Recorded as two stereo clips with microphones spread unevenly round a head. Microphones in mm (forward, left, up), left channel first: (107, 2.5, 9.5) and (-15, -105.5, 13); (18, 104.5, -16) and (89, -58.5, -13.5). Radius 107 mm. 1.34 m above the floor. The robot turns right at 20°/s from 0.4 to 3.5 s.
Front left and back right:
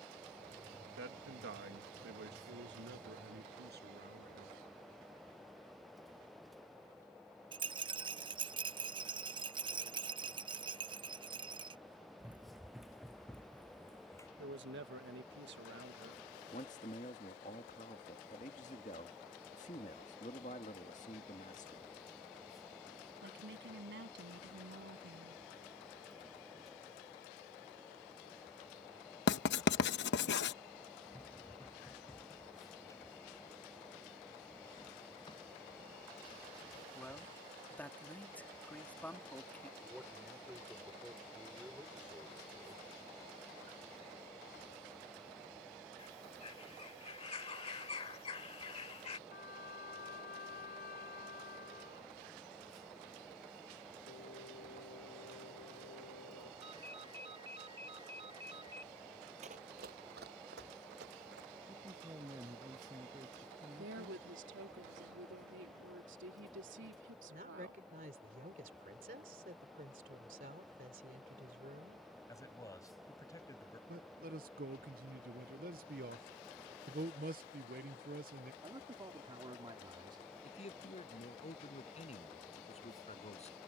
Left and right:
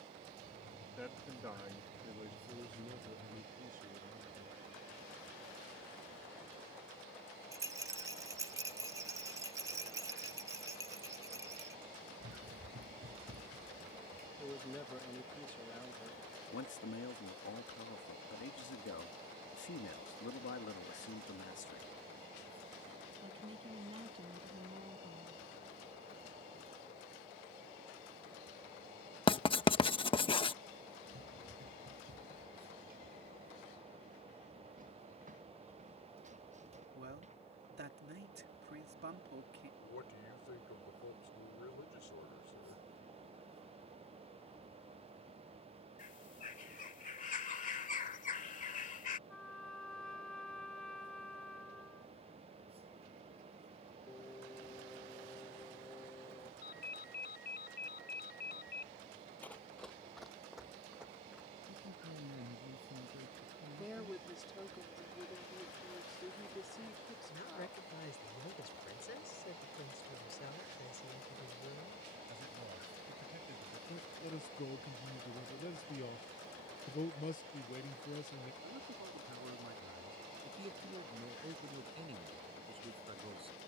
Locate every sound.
1.0 s a man speaking: 155° right; by 2.4 s 125° right
2.5 s a man speaking: 140° right; by 4.6 s 120° right
7.5 s a rattle: 120° right
12.2 s running footsteps: 60° right; by 14.3 s 30° right
14.4 s a man speaking: 165° right
16.5 s a man speaking: 100° left
23.2 s a woman speaking: 135° right
29.3 s writing: 55° left
31.1 s running footsteps: 35° right; by 37.9 s 15° right
37.0 s a man speaking: 40° right
39.8 s a man speaking: 135° left
46.0 s a bird: 90° left
49.3 s a trumpet: 25° left
54.1 s singing: 40° left
56.6 s a ringtone: 155° left
59.4 s running footsteps: 170° right; by 61.5 s 150° right
61.7 s a man speaking: 70° right
63.7 s a woman speaking: 155° right
67.3 s a woman speaking: 165° left
72.3 s a man speaking: 30° right
73.9 s a man speaking: 170° left
78.6 s a man speaking: 75° right
80.4 s a man speaking: 10° right